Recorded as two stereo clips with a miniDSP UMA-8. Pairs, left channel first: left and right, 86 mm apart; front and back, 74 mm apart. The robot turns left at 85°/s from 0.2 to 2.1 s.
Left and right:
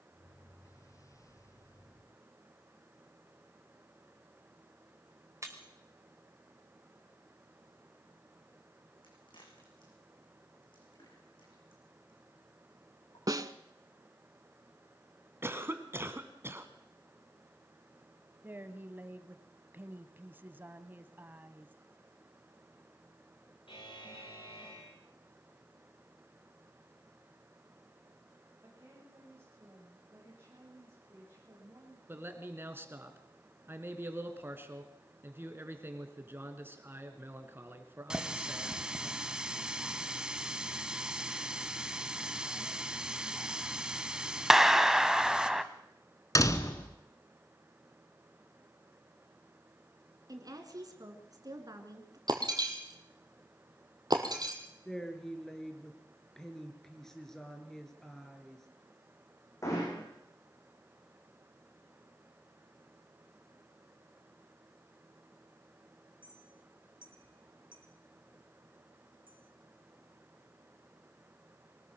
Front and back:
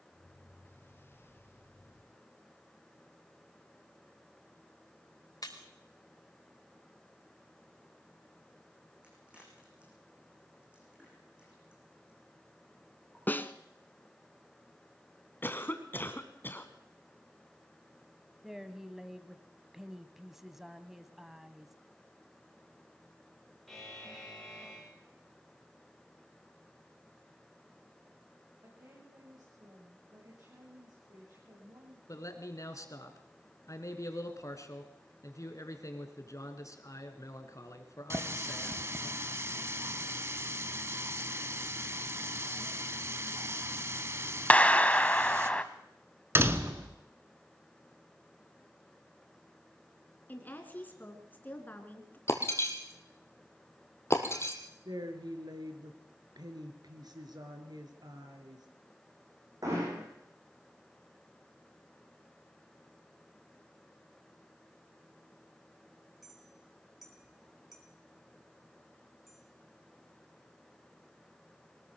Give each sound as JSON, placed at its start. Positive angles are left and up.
{"t": 5.4, "sound": "breaking glass", "azimuth_deg": -35, "distance_m": 3.5}
{"t": 9.0, "sound": "a crack", "azimuth_deg": 105, "distance_m": 6.0}
{"t": 13.3, "sound": "a snare drum", "azimuth_deg": -60, "distance_m": 0.9}
{"t": 15.4, "sound": "a cough", "azimuth_deg": -45, "distance_m": 1.9}
{"t": 18.4, "sound": "a woman speaking", "azimuth_deg": -100, "distance_m": 1.0}
{"t": 23.7, "sound": "a buzzer", "azimuth_deg": 90, "distance_m": 8.0}
{"t": 28.6, "sound": "a woman speaking", "azimuth_deg": -150, "distance_m": 9.5}
{"t": 32.1, "sound": "a man speaking", "azimuth_deg": -30, "distance_m": 2.5}
{"t": 38.1, "sound": "a running tap", "azimuth_deg": -165, "distance_m": 1.1}
{"t": 44.5, "sound": "a clap", "azimuth_deg": -15, "distance_m": 0.8}
{"t": 46.4, "sound": "a door slam", "azimuth_deg": 130, "distance_m": 1.6}
{"t": 50.3, "sound": "a woman speaking", "azimuth_deg": -60, "distance_m": 3.0}
{"t": 52.3, "sound": "breaking glass", "azimuth_deg": -55, "distance_m": 2.5}
{"t": 54.9, "sound": "a woman speaking", "azimuth_deg": 175, "distance_m": 3.0}
{"t": 59.6, "sound": "hammering", "azimuth_deg": 140, "distance_m": 9.5}
{"t": 66.2, "sound": "a clink", "azimuth_deg": -90, "distance_m": 3.0}